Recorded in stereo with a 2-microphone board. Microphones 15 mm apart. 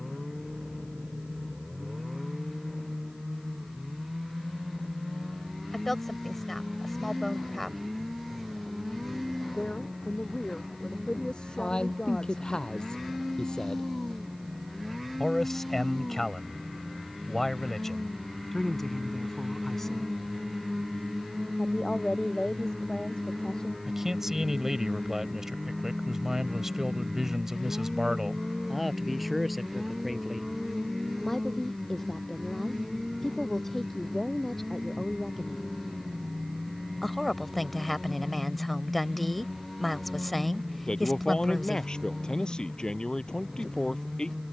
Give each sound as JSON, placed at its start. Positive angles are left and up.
{"t": 5.7, "sound": "a woman speaking", "side_deg": 20}
{"t": 9.5, "sound": "a woman speaking", "side_deg": 85}
{"t": 11.6, "sound": "a man speaking", "side_deg": 70}
{"t": 15.2, "sound": "a man speaking", "side_deg": 25}
{"t": 18.5, "sound": "a man speaking", "side_deg": 20}
{"t": 21.6, "sound": "a woman speaking", "side_deg": 60}
{"t": 23.9, "sound": "a man speaking", "side_deg": -30}
{"t": 28.7, "sound": "a man speaking", "side_deg": -10}
{"t": 31.2, "sound": "a woman speaking", "side_deg": 25}
{"t": 37.0, "sound": "a woman speaking", "side_deg": 5}
{"t": 40.9, "sound": "a man speaking", "side_deg": 75}